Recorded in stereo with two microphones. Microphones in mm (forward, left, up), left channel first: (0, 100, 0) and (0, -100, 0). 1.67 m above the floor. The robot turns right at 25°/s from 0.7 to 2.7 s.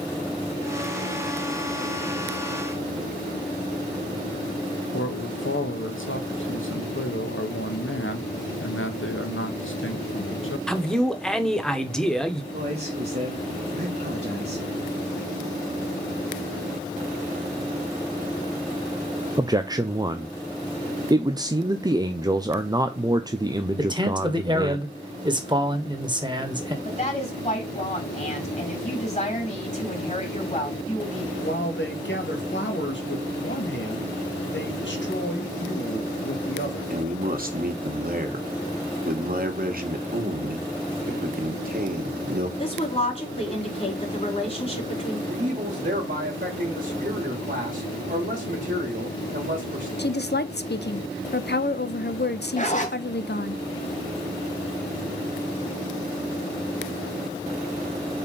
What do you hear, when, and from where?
4.9 s a man speaking: 85° left, 1.3 m
10.7 s a man speaking: 5° left (ahead or behind), 1.1 m
12.5 s a man speaking: 50° right (ahead or behind), 2 m
19.4 s a man speaking: 20° right (ahead or behind), 0.6 m
23.8 s a man speaking: 20° right (ahead or behind), 1.4 m
26.9 s a woman speaking: 30° left (ahead or behind), 4 m
31.4 s a man speaking: 65° left (ahead or behind), 2.0 m
36.9 s a man speaking: 45° right (ahead or behind), 1.6 m
42.6 s a woman speaking: 30° left (ahead or behind), 4 m
45.3 s a man speaking: 55° right (ahead or behind), 2.5 m
50.0 s a woman speaking: 55° left (ahead or behind), 0.7 m
52.6 s a zipper: 40° left (ahead or behind), 1.5 m